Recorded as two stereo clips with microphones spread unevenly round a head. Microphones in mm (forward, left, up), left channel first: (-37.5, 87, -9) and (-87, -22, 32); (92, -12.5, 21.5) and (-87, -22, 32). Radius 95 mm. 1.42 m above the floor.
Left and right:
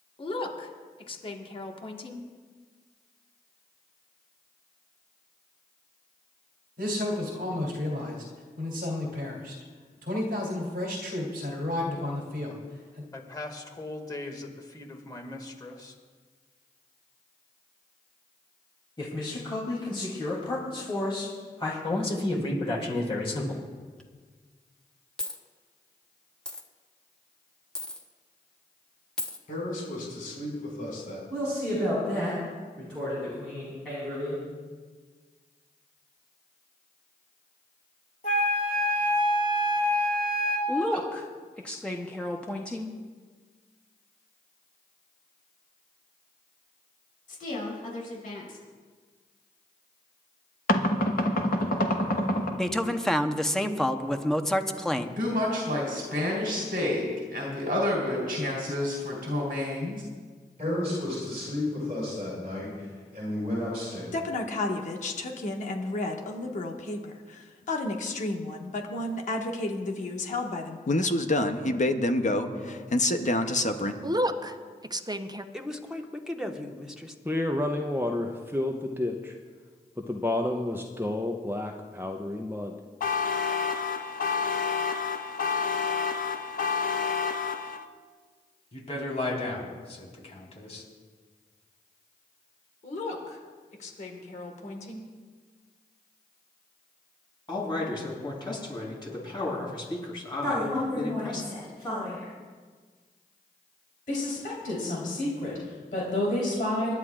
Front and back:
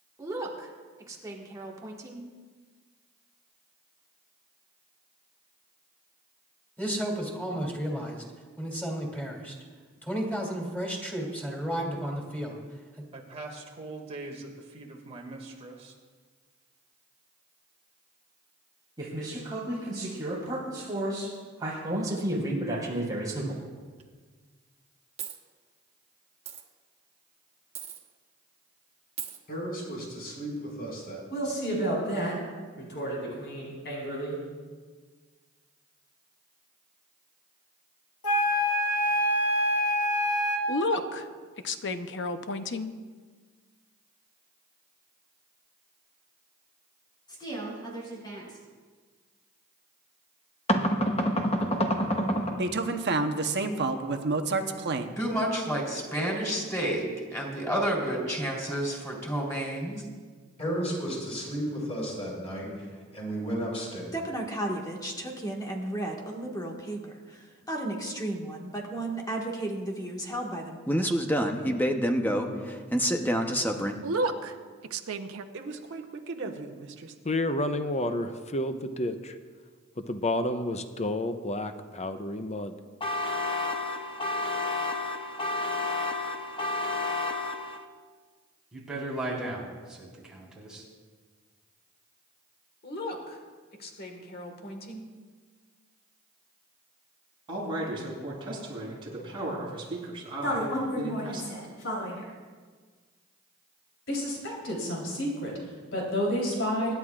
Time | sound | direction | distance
0.2 | a woman speaking | 110° left | 1.7 m
6.8 | a man speaking | 80° right | 3 m
13.1 | a man speaking | 125° left | 2 m
19.0 | a man speaking | 115° left | 3 m
21.8 | a man speaking | 110° left | 4.5 m
24.0 | a dropped coin | 175° left | 0.9 m
29.5 | a man speaking | 45° left | 5.5 m
31.3 | a man speaking | 20° right | 4.5 m
38.2 | a flute | 10° left | 1.3 m
40.7 | a woman speaking | 15° right | 0.8 m
47.3 | a woman speaking | 70° left | 7 m
50.7 | knocking | 65° left | 1.2 m
52.6 | a man speaking | 150° left | 1.0 m
55.2 | a woman speaking | 70° right | 3.5 m
60.6 | a man speaking | 55° right | 5.5 m
64.1 | a woman speaking | 75° left | 1.7 m
70.9 | a man speaking | 85° left | 0.9 m
74.0 | a woman speaking | 170° right | 0.9 m
75.5 | a woman speaking | 155° left | 1.5 m
77.2 | a man speaking | 50° right | 0.6 m
83.0 | a buzzer | 70° left | 0.8 m
88.7 | a man speaking | 95° left | 4.5 m
92.8 | a woman speaking | 40° left | 1.7 m
97.5 | a man speaking | 120° left | 7 m
100.4 | a woman speaking | 15° right | 7.5 m
104.1 | a woman speaking | 25° left | 3.5 m